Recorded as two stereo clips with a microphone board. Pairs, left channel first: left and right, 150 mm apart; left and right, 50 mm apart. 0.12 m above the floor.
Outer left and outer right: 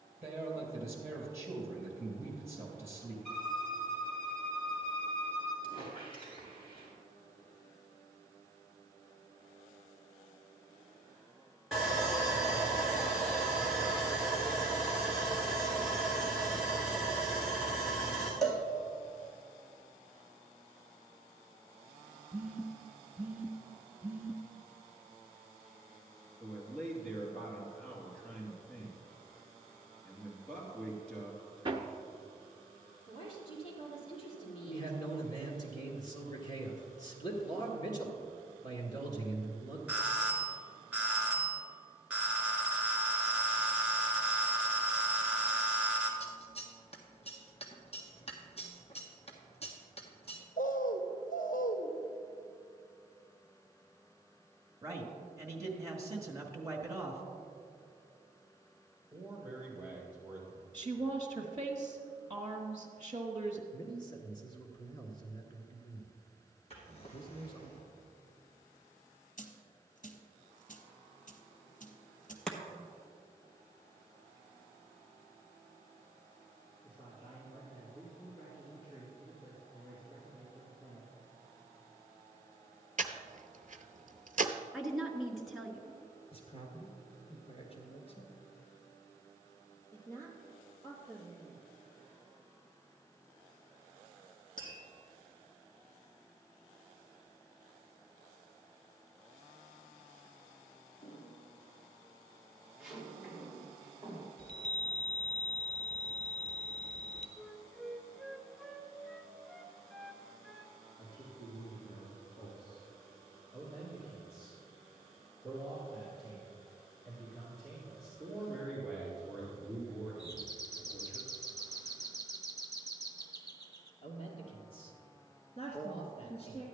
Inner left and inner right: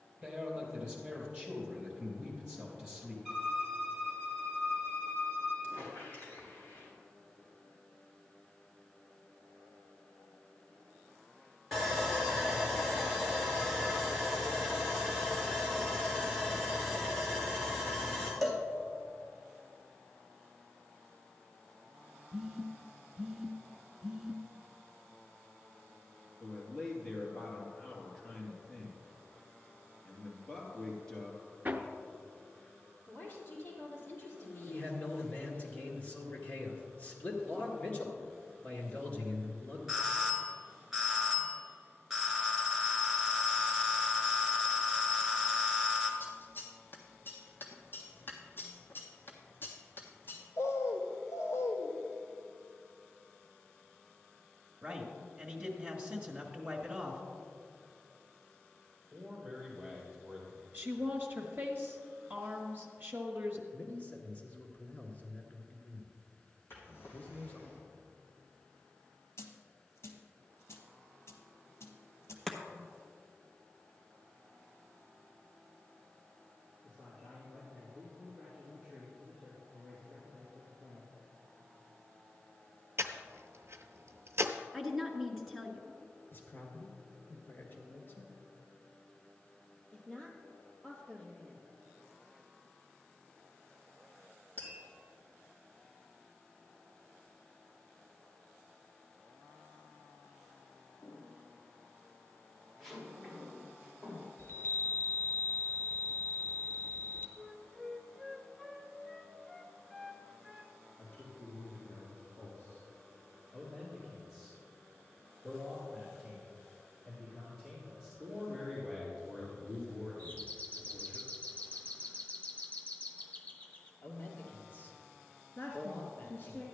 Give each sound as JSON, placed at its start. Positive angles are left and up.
{"t": 0.2, "sound": "a man speaking", "side_deg": -15, "distance_m": 4.0}
{"t": 3.2, "sound": "a violin", "side_deg": 0, "distance_m": 3.5}
{"t": 5.6, "sound": "a squeak", "side_deg": 35, "distance_m": 4.0}
{"t": 11.7, "sound": "sawing", "side_deg": 0, "distance_m": 2.5}
{"t": 18.4, "sound": "a cowbell", "side_deg": 5, "distance_m": 1.9}
{"t": 22.3, "sound": "a phone buzzing", "side_deg": -10, "distance_m": 0.6}
{"t": 26.4, "sound": "a man speaking", "side_deg": 5, "distance_m": 2.5}
{"t": 31.6, "sound": "hammering", "side_deg": -35, "distance_m": 0.8}
{"t": 33.1, "sound": "a woman speaking", "side_deg": 35, "distance_m": 4.0}
{"t": 34.7, "sound": "a man speaking", "side_deg": 30, "distance_m": 2.0}
{"t": 39.9, "sound": "a doorbell", "side_deg": -10, "distance_m": 2.5}
{"t": 46.2, "sound": "scissors", "side_deg": 45, "distance_m": 1.4}
{"t": 50.6, "sound": "a bird", "side_deg": 65, "distance_m": 1.6}
{"t": 54.8, "sound": "a man speaking", "side_deg": -25, "distance_m": 1.6}
{"t": 59.1, "sound": "a man speaking", "side_deg": -15, "distance_m": 3.5}
{"t": 60.7, "sound": "a woman speaking", "side_deg": -30, "distance_m": 1.3}
{"t": 63.7, "sound": "a man speaking", "side_deg": 25, "distance_m": 1.6}
{"t": 66.7, "sound": "a drawer", "side_deg": 45, "distance_m": 2.5}
{"t": 69.4, "sound": "a dropped coin", "side_deg": 65, "distance_m": 1.3}
{"t": 72.5, "sound": "chopping", "side_deg": 5, "distance_m": 1.3}
{"t": 76.8, "sound": "a man speaking", "side_deg": 10, "distance_m": 4.0}
{"t": 83.0, "sound": "breathing", "side_deg": -60, "distance_m": 0.7}
{"t": 84.7, "sound": "a woman speaking", "side_deg": 0, "distance_m": 1.7}
{"t": 86.3, "sound": "a man speaking", "side_deg": 40, "distance_m": 1.5}
{"t": 89.9, "sound": "a woman speaking", "side_deg": 15, "distance_m": 2.5}
{"t": 94.6, "sound": "tapping", "side_deg": 35, "distance_m": 3.0}
{"t": 101.0, "sound": "footsteps", "side_deg": 40, "distance_m": 2.0}
{"t": 104.4, "sound": "a chime", "side_deg": 50, "distance_m": 1.0}
{"t": 107.4, "sound": "a flute", "side_deg": 0, "distance_m": 0.9}
{"t": 111.0, "sound": "a man speaking", "side_deg": 30, "distance_m": 4.0}
{"t": 113.5, "sound": "a man speaking", "side_deg": -5, "distance_m": 3.5}
{"t": 118.2, "sound": "a man speaking", "side_deg": 0, "distance_m": 3.0}
{"t": 120.2, "sound": "a doorbell", "side_deg": 25, "distance_m": 1.6}
{"t": 124.0, "sound": "a man speaking", "side_deg": 40, "distance_m": 2.5}
{"t": 125.6, "sound": "a woman speaking", "side_deg": 45, "distance_m": 1.5}